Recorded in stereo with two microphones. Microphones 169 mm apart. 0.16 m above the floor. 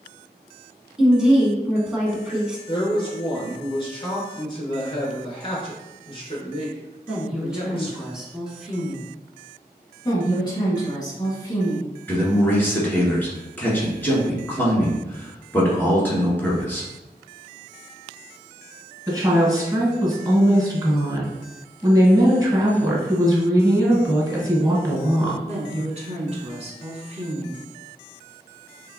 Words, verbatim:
Indeed, replied the priest. There was one who was chopped into the head with a hatchet and stripped naked. Then he returned to us all fuming. Then he returned to us all fuming. To them raced the tailors, catching, jumping, climbing, but all to no purpose. The child's strength was almost gone when they met a traveler who was reading in a book as he walked along. Then he returned to us all fuming.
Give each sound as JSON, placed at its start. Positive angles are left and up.
{"t": 1.0, "sound": "a woman speaking", "side_deg": -5, "distance_m": 1.4}
{"t": 2.7, "sound": "a man speaking", "side_deg": 30, "distance_m": 1.9}
{"t": 7.1, "sound": "a woman speaking", "side_deg": -5, "distance_m": 1.5}
{"t": 10.1, "sound": "a woman speaking", "side_deg": 25, "distance_m": 1.5}
{"t": 12.1, "sound": "a man speaking", "side_deg": 10, "distance_m": 1.8}
{"t": 19.1, "sound": "a woman speaking", "side_deg": -20, "distance_m": 1.5}
{"t": 25.5, "sound": "a woman speaking", "side_deg": -40, "distance_m": 1.3}